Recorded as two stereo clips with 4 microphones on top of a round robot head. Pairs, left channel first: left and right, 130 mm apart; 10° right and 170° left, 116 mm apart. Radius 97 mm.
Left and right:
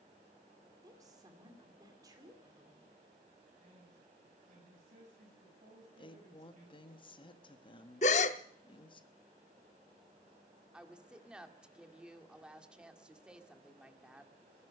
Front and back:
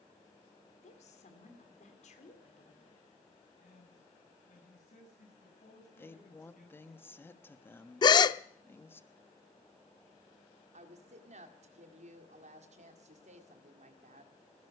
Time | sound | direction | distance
0.8 | a woman speaking | 25° right | 2.5 m
3.6 | a man speaking | 45° right | 7 m
6.0 | a woman speaking | 55° left | 1.3 m
8.0 | a gasp | 45° left | 0.6 m
10.7 | a woman speaking | 175° right | 2 m